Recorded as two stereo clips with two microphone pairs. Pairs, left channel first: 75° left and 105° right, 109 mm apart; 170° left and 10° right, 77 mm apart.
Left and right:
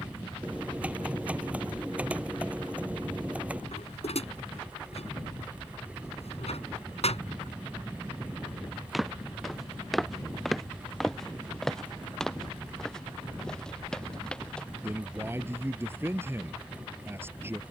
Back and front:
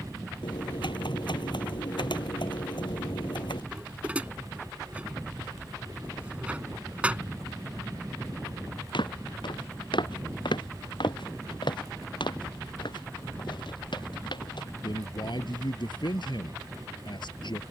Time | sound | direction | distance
0.4 | typing on a keyboard | straight behind | ?
3.7 | dishes clattering | 65° left | ?
8.9 | footsteps | 165° left | ?
14.8 | a man speaking | 170° right | ?